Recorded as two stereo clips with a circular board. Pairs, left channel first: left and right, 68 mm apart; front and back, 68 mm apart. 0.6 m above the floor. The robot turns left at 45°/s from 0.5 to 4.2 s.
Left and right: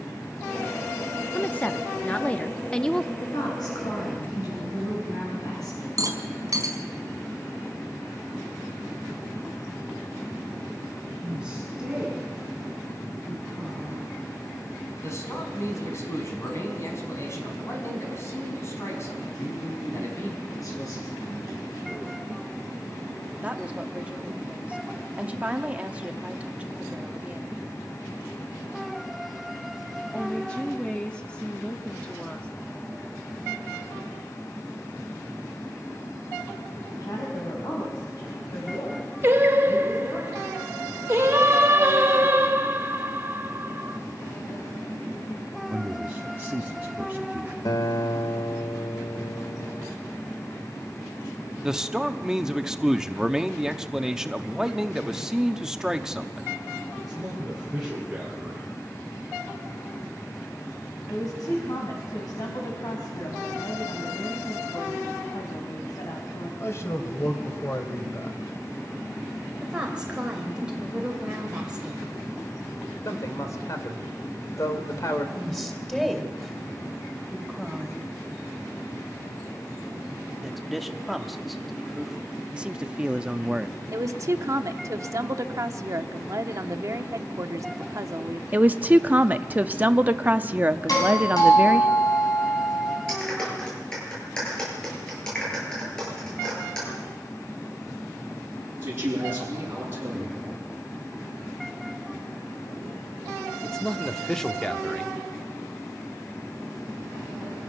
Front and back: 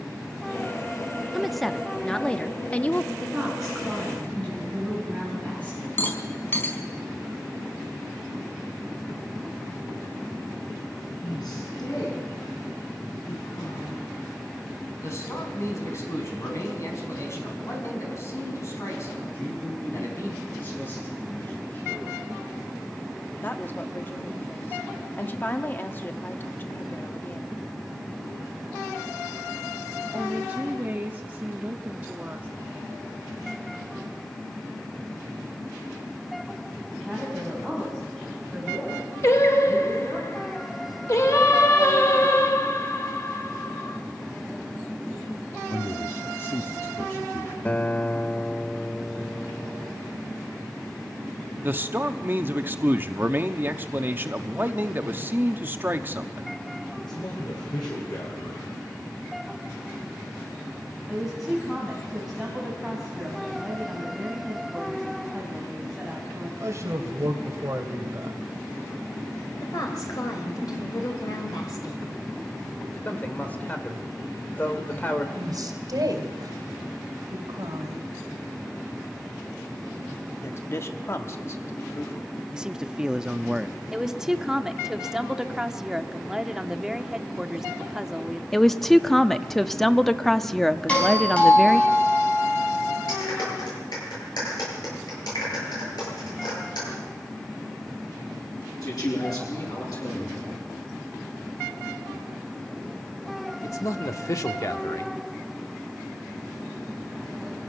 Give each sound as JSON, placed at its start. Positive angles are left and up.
{"t": 1.3, "sound": "a woman speaking", "azimuth_deg": 100, "distance_m": 0.6}
{"t": 3.2, "sound": "a woman speaking", "azimuth_deg": 115, "distance_m": 7.5}
{"t": 6.0, "sound": "a rattle", "azimuth_deg": -55, "distance_m": 4.5}
{"t": 11.2, "sound": "a woman speaking", "azimuth_deg": -10, "distance_m": 6.0}
{"t": 15.0, "sound": "a man speaking", "azimuth_deg": 45, "distance_m": 5.0}
{"t": 19.3, "sound": "a man speaking", "azimuth_deg": 60, "distance_m": 9.0}
{"t": 23.4, "sound": "a woman speaking", "azimuth_deg": -35, "distance_m": 1.3}
{"t": 30.1, "sound": "a woman speaking", "azimuth_deg": 145, "distance_m": 1.2}
{"t": 36.9, "sound": "a woman speaking", "azimuth_deg": 80, "distance_m": 4.5}
{"t": 39.2, "sound": "singing", "azimuth_deg": -40, "distance_m": 1.3}
{"t": 45.7, "sound": "a man speaking", "azimuth_deg": -40, "distance_m": 0.9}
{"t": 47.6, "sound": "a guitar", "azimuth_deg": 65, "distance_m": 0.6}
{"t": 51.6, "sound": "a man speaking", "azimuth_deg": -165, "distance_m": 0.9}
{"t": 57.0, "sound": "a man speaking", "azimuth_deg": -5, "distance_m": 9.0}
{"t": 61.1, "sound": "a woman speaking", "azimuth_deg": 90, "distance_m": 3.5}
{"t": 66.6, "sound": "a man speaking", "azimuth_deg": 135, "distance_m": 2.5}
{"t": 69.6, "sound": "a woman speaking", "azimuth_deg": -15, "distance_m": 2.5}
{"t": 73.0, "sound": "a man speaking", "azimuth_deg": 60, "distance_m": 2.0}
{"t": 75.3, "sound": "a woman speaking", "azimuth_deg": 175, "distance_m": 2.5}
{"t": 80.4, "sound": "a man speaking", "azimuth_deg": 0, "distance_m": 1.2}
{"t": 82.5, "sound": "a man speaking", "azimuth_deg": -130, "distance_m": 0.7}
{"t": 83.9, "sound": "a woman speaking", "azimuth_deg": -100, "distance_m": 1.0}
{"t": 88.5, "sound": "a woman speaking", "azimuth_deg": -80, "distance_m": 0.6}
{"t": 90.9, "sound": "a doorbell", "azimuth_deg": 70, "distance_m": 6.5}
{"t": 93.1, "sound": "a clap", "azimuth_deg": 15, "distance_m": 9.0}
{"t": 98.8, "sound": "a man speaking", "azimuth_deg": -30, "distance_m": 8.5}
{"t": 103.6, "sound": "a man speaking", "azimuth_deg": 15, "distance_m": 1.2}